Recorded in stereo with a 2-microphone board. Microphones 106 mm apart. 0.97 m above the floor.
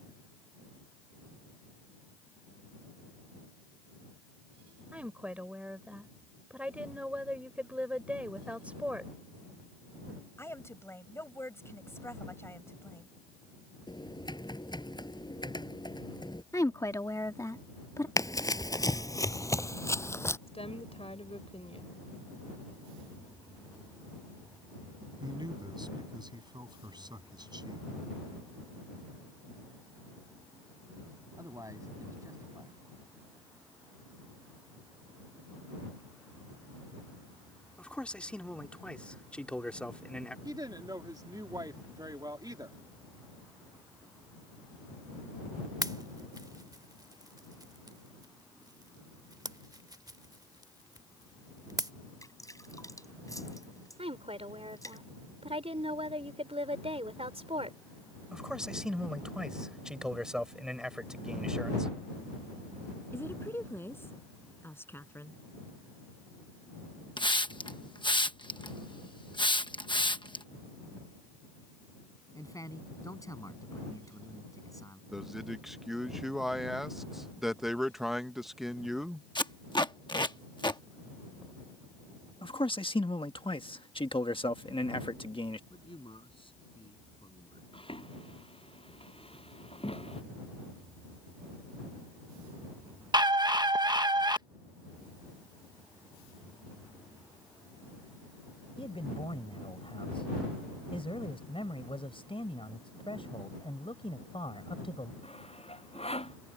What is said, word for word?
I am quite aware of that, but I didn't know whether you could live a day without sport. I am to blame. No words can express how much I am to blame. I am quite aware of that, but... Stem the tide of opinion. He knew this because he felt her suck his cheek. Otherwise, it was justified. Of course, I've seen him only twice, she told herself in an effort. He didn't know his new wife very well either. I'm quite aware of that, but I didn't know whether you could live a day without sport. Of course, I've seen him only twice, she told herself in an effort to gain assurance. Is it a pretty place? Asked Catherine. And Fanny, don't tell Mark to put you into a lunatic asylum. Does it excuse you, I asked, that they were trying to skin you? Of course, I've seen him only twice, she told herself in an effort to gain assurance. But you must be remembered. He had been born in that old house. His earliest memory was of standing on its threshold and looking afar up to the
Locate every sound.
4.9 s a woman speaking: 10° right (ahead or behind)
10.4 s a woman speaking: 25° left (ahead or behind)
13.9 s typing on a keyboard: 45° left (ahead or behind)
16.5 s a woman speaking: 35° left (ahead or behind)
18.2 s running footsteps: 35° left (ahead or behind); by 20.4 s 25° left (ahead or behind)
20.5 s a woman speaking: 75° left (ahead or behind)
25.2 s a man speaking: 45° right (ahead or behind)
31.4 s a man speaking: 35° right (ahead or behind)
37.8 s a man speaking: 10° left (ahead or behind)
40.5 s a woman speaking: 40° right (ahead or behind)
45.8 s a pop: 35° right (ahead or behind)
52.2 s dripping: 30° left (ahead or behind)
54.0 s a woman speaking: 75° right (ahead or behind)
58.3 s a man speaking: 5° right (ahead or behind)
63.1 s a woman speaking: 20° left (ahead or behind)
67.2 s a hiss: 50° left (ahead or behind)
72.3 s a man speaking: 35° left (ahead or behind)
75.1 s a man speaking: 5° right (ahead or behind)
79.3 s tape being pulled: 50° left (ahead or behind)
82.4 s a man speaking: 55° left (ahead or behind)
85.7 s a man speaking: 60° left (ahead or behind)
87.7 s footsteps: 60° left (ahead or behind); by 90.2 s 70° left (ahead or behind)
93.1 s a scream: 45° right (ahead or behind)
98.8 s a man speaking: 60° left (ahead or behind)
105.2 s sawing: 75° left (ahead or behind)